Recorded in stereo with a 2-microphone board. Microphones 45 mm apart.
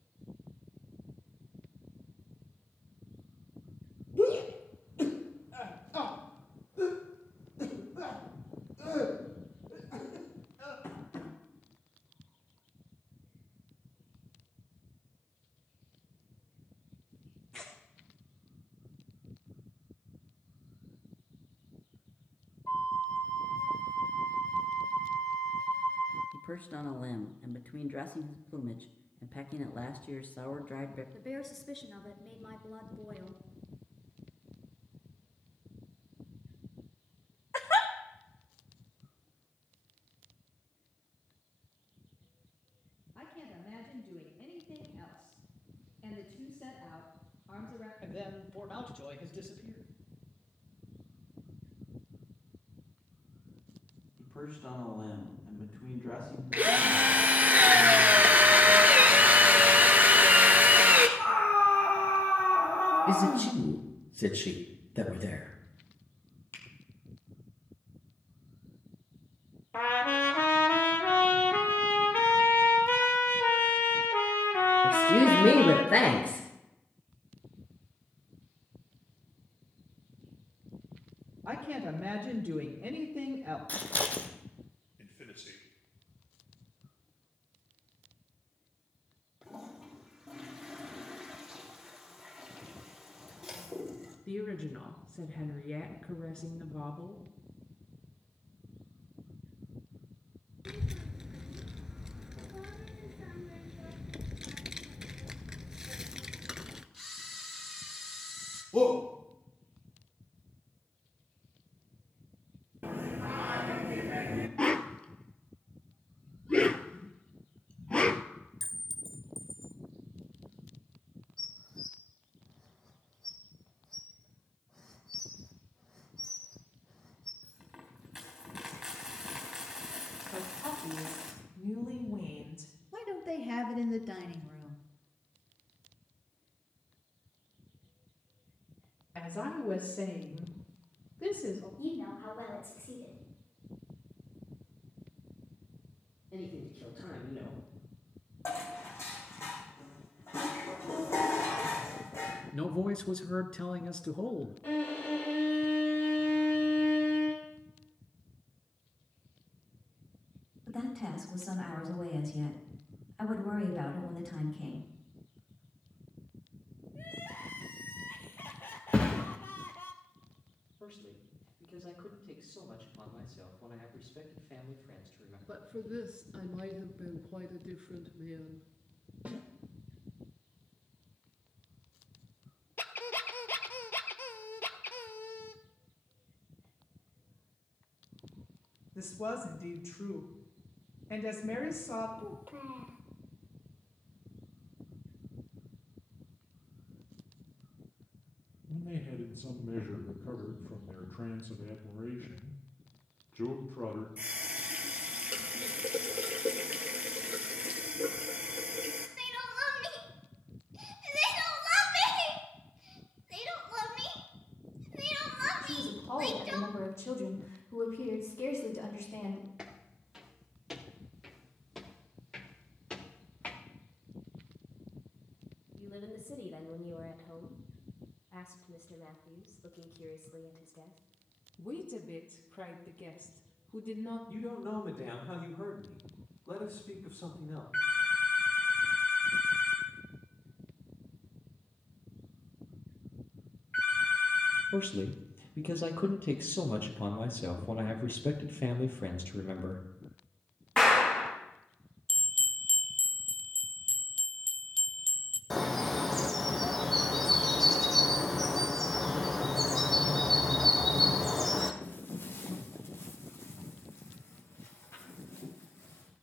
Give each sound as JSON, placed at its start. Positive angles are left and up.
{"t": 4.2, "sound": "a shout", "side_deg": 50, "distance_m": 2.0}
{"t": 10.8, "sound": "tapping", "side_deg": 70, "distance_m": 5.0}
{"t": 17.5, "sound": "tearing paper", "side_deg": 15, "distance_m": 3.0}
{"t": 22.7, "sound": "a flute", "side_deg": 65, "distance_m": 2.5}
{"t": 26.3, "sound": "a man speaking", "side_deg": 35, "distance_m": 1.4}
{"t": 31.1, "sound": "a woman speaking", "side_deg": 5, "distance_m": 1.9}
{"t": 37.5, "sound": "a giggle", "side_deg": 85, "distance_m": 1.3}
{"t": 43.1, "sound": "a woman speaking", "side_deg": 40, "distance_m": 3.5}
{"t": 48.0, "sound": "a man speaking", "side_deg": 20, "distance_m": 4.0}
{"t": 54.2, "sound": "a man speaking", "side_deg": 30, "distance_m": 7.0}
{"t": 56.5, "sound": "a drill", "side_deg": -40, "distance_m": 1.5}
{"t": 61.2, "sound": "a scream", "side_deg": 60, "distance_m": 3.0}
{"t": 63.1, "sound": "a man speaking", "side_deg": 40, "distance_m": 2.5}
{"t": 66.5, "sound": "a finger snap", "side_deg": 65, "distance_m": 2.5}
{"t": 69.7, "sound": "a trumpet", "side_deg": 55, "distance_m": 1.5}
{"t": 74.8, "sound": "a woman speaking", "side_deg": 40, "distance_m": 2.0}
{"t": 81.5, "sound": "a woman speaking", "side_deg": -35, "distance_m": 2.5}
{"t": 83.7, "sound": "scissors", "side_deg": 40, "distance_m": 1.3}
{"t": 85.0, "sound": "a man speaking", "side_deg": 45, "distance_m": 2.0}
{"t": 89.4, "sound": "a toilet flushing", "side_deg": -5, "distance_m": 3.0}
{"t": 94.3, "sound": "a woman speaking", "side_deg": 20, "distance_m": 1.7}
{"t": 100.7, "sound": "a child speaking", "side_deg": -15, "distance_m": 0.8}
{"t": 106.9, "sound": "a camera shutter", "side_deg": 5, "distance_m": 3.5}
{"t": 108.7, "sound": "a shout", "side_deg": 25, "distance_m": 4.5}
{"t": 112.8, "sound": "singing", "side_deg": -50, "distance_m": 1.0}
{"t": 114.6, "sound": "a whoosh", "side_deg": 25, "distance_m": 0.7}
{"t": 118.6, "sound": "a clink", "side_deg": 0, "distance_m": 0.8}
{"t": 121.4, "sound": "dishes clattering", "side_deg": 15, "distance_m": 2.5}
{"t": 127.4, "sound": "a dropped coin", "side_deg": -10, "distance_m": 4.0}
{"t": 130.3, "sound": "a woman speaking", "side_deg": 60, "distance_m": 5.0}
{"t": 132.9, "sound": "a woman speaking", "side_deg": 0, "distance_m": 1.7}
{"t": 139.2, "sound": "a woman speaking", "side_deg": 40, "distance_m": 5.0}
{"t": 141.8, "sound": "a woman speaking", "side_deg": 80, "distance_m": 9.5}
{"t": 146.3, "sound": "a man speaking", "side_deg": 30, "distance_m": 5.0}
{"t": 148.4, "sound": "dishes clattering", "side_deg": 70, "distance_m": 3.5}
{"t": 152.5, "sound": "a man speaking", "side_deg": 20, "distance_m": 1.1}
{"t": 154.6, "sound": "a violin", "side_deg": 55, "distance_m": 5.5}
{"t": 160.7, "sound": "a woman speaking", "side_deg": 5, "distance_m": 8.5}
{"t": 166.9, "sound": "crying", "side_deg": 55, "distance_m": 1.1}
{"t": 168.9, "sound": "a thud", "side_deg": 30, "distance_m": 3.0}
{"t": 170.8, "sound": "a man speaking", "side_deg": 25, "distance_m": 8.0}
{"t": 175.5, "sound": "a woman speaking", "side_deg": -20, "distance_m": 1.2}
{"t": 179.2, "sound": "a snare drum", "side_deg": -30, "distance_m": 3.5}
{"t": 182.8, "sound": "a squeak", "side_deg": 55, "distance_m": 0.6}
{"t": 188.9, "sound": "a woman speaking", "side_deg": 75, "distance_m": 5.0}
{"t": 192.2, "sound": "a child speaking", "side_deg": -40, "distance_m": 1.9}
{"t": 198.7, "sound": "a man speaking", "side_deg": 50, "distance_m": 3.5}
{"t": 204.2, "sound": "a running tap", "side_deg": -30, "distance_m": 1.4}
{"t": 209.2, "sound": "crying", "side_deg": -10, "distance_m": 1.8}
{"t": 215.6, "sound": "a woman speaking", "side_deg": 75, "distance_m": 6.0}
{"t": 219.6, "sound": "footsteps", "side_deg": -15, "distance_m": 3.5}
{"t": 225.8, "sound": "a woman speaking", "side_deg": 75, "distance_m": 3.5}
{"t": 231.6, "sound": "a woman speaking", "side_deg": 40, "distance_m": 2.5}
{"t": 234.3, "sound": "a man speaking", "side_deg": 75, "distance_m": 6.5}
{"t": 237.7, "sound": "a phone ringing", "side_deg": 40, "distance_m": 8.0}
{"t": 244.7, "sound": "a man speaking", "side_deg": 55, "distance_m": 2.5}
{"t": 250.8, "sound": "a clap", "side_deg": 20, "distance_m": 6.0}
{"t": 252.1, "sound": "a bell", "side_deg": 10, "distance_m": 0.7}
{"t": 255.5, "sound": "a bird", "side_deg": 5, "distance_m": 1.5}
{"t": 261.8, "sound": "footsteps", "side_deg": 45, "distance_m": 1.6}